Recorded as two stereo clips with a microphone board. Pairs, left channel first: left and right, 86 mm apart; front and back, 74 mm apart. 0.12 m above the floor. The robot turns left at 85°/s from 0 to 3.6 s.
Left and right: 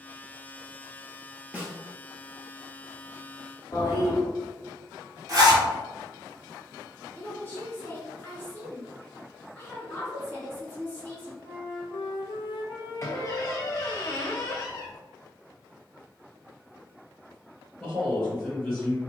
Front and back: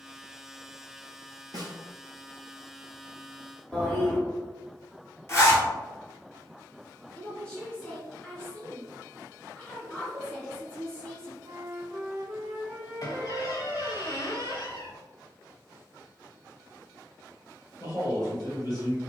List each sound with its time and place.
1.5 s a snare drum: 160° right, 0.9 m; by 1.8 s straight behind, 0.9 m
3.7 s a toilet flushing: 80° left, 1.5 m
5.3 s a zipper: 50° right, 1.1 m
7.2 s a woman speaking: 60° left, 1.6 m
11.4 s a flute: 115° left, 0.8 m
13.0 s a squeak: 35° left, 0.7 m
17.8 s a man speaking: straight ahead, 1.8 m